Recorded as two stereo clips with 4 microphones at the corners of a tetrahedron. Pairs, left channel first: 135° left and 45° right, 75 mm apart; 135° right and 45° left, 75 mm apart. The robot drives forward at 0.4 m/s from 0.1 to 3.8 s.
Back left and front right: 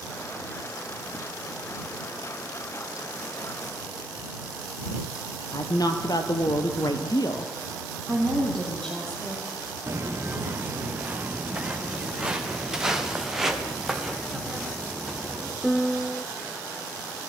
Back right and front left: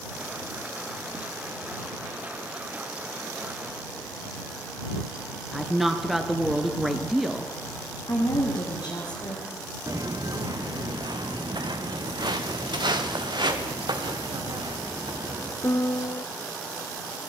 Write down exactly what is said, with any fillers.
I've knocked about the world a great deal. I know you didn't, Jasper.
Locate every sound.
5.5 s a woman speaking: 130° left, 2 m
8.1 s a woman speaking: 145° right, 5 m
9.9 s footsteps: 10° left, 1.6 m; by 15.5 s 50° left, 4 m
15.6 s a piano: 135° right, 0.6 m